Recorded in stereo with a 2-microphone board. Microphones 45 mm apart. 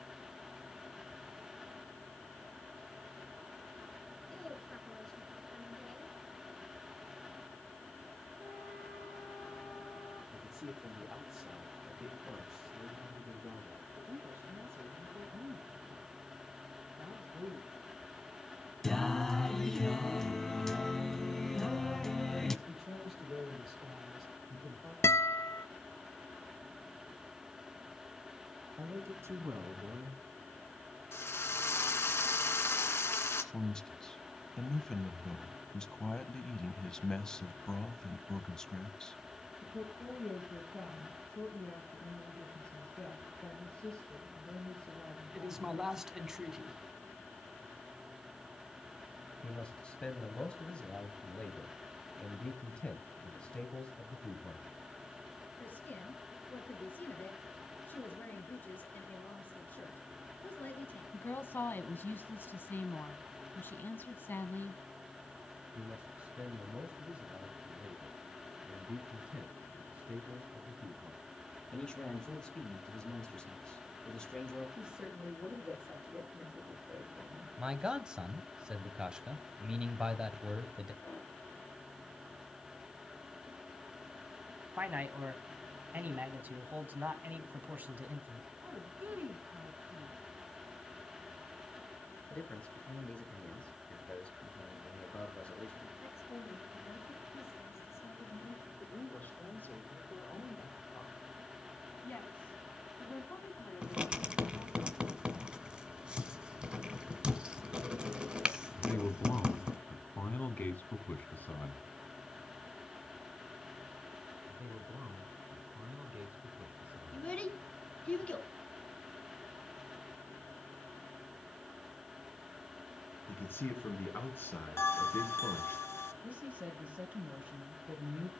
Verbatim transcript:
I could see it from the outside, a big horse slowly moving downward. Returns to where in the skies you can hardly... I like it too well, boy. For instance, a Newfoundland dog was quietly eating his mess of broth and broken scraps. The portfolios were found shortly after Emily Dickinson's death by her sister and only surviving... It is my last entreaty. He must spend the most of his life in labor and be content with the staples of the food market. Her skin, what could be seen of it, she was wearing breeches and a long sleeve shirt, was lightly tanned. The girl saw it was useless to say more, and she answered sadly, he must spend the most of his life in labor and be content with the staples of the food market. And each ran full speed to his master's house, where the stranger... He certainly would have accepted it, Missus declared warmly. My godson, said Lukashka, meaning by that word the... Finite, or any magnitude, holds not any proportion to infinite. Oh, goody! The difference between these opinions and those contained in the above resolution. Explain the benefit pieces decided on April. The English fancy have their own backdrop. Yes, the Republic Railway. They were blown. The final gates were pushed aside. They were blown. The final gates were pushed aside. You ready? Here we go. You could see it from the outside, a big bunch. This, he said with such emotion that he knew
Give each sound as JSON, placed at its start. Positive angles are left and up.
{"t": 4.3, "sound": "a woman speaking", "side_deg": 10, "distance_m": 2.5}
{"t": 8.4, "sound": "a flute", "side_deg": -30, "distance_m": 4.0}
{"t": 10.3, "sound": "a man speaking", "side_deg": -5, "distance_m": 6.5}
{"t": 14.0, "sound": "a woman speaking", "side_deg": -55, "distance_m": 3.5}
{"t": 18.8, "sound": "singing", "side_deg": 5, "distance_m": 1.1}
{"t": 22.7, "sound": "a man speaking", "side_deg": -5, "distance_m": 7.5}
{"t": 25.0, "sound": "a guitar", "side_deg": 70, "distance_m": 0.7}
{"t": 28.8, "sound": "a man speaking", "side_deg": -65, "distance_m": 2.5}
{"t": 31.1, "sound": "a drill", "side_deg": 65, "distance_m": 2.5}
{"t": 33.5, "sound": "a man speaking", "side_deg": 15, "distance_m": 1.1}
{"t": 39.6, "sound": "a woman speaking", "side_deg": 15, "distance_m": 4.5}
{"t": 45.3, "sound": "a man speaking", "side_deg": -10, "distance_m": 1.8}
{"t": 49.4, "sound": "a man speaking", "side_deg": 20, "distance_m": 1.6}
{"t": 55.6, "sound": "a woman speaking", "side_deg": 40, "distance_m": 4.0}
{"t": 61.1, "sound": "a woman speaking", "side_deg": 45, "distance_m": 1.4}
{"t": 65.8, "sound": "a man speaking", "side_deg": -30, "distance_m": 2.0}
{"t": 71.7, "sound": "a man speaking", "side_deg": 15, "distance_m": 5.5}
{"t": 74.8, "sound": "a woman speaking", "side_deg": -15, "distance_m": 9.5}
{"t": 77.6, "sound": "a man speaking", "side_deg": -20, "distance_m": 1.1}
{"t": 81.0, "sound": "a pop", "side_deg": 15, "distance_m": 10.0}
{"t": 84.8, "sound": "a man speaking", "side_deg": -40, "distance_m": 1.5}
{"t": 88.6, "sound": "a woman speaking", "side_deg": -40, "distance_m": 3.0}
{"t": 92.3, "sound": "a man speaking", "side_deg": 25, "distance_m": 3.5}
{"t": 96.0, "sound": "a woman speaking", "side_deg": 70, "distance_m": 4.0}
{"t": 98.8, "sound": "a woman speaking", "side_deg": 40, "distance_m": 6.0}
{"t": 102.0, "sound": "a woman speaking", "side_deg": 40, "distance_m": 2.0}
{"t": 103.8, "sound": "writing", "side_deg": -20, "distance_m": 1.9}
{"t": 108.8, "sound": "a man speaking", "side_deg": 40, "distance_m": 2.0}
{"t": 114.5, "sound": "a man speaking", "side_deg": -35, "distance_m": 2.0}
{"t": 117.1, "sound": "a child speaking", "side_deg": 25, "distance_m": 2.0}
{"t": 123.3, "sound": "a man speaking", "side_deg": 50, "distance_m": 3.5}
{"t": 124.8, "sound": "a bell", "side_deg": 65, "distance_m": 1.0}
{"t": 126.2, "sound": "a woman speaking", "side_deg": -35, "distance_m": 4.5}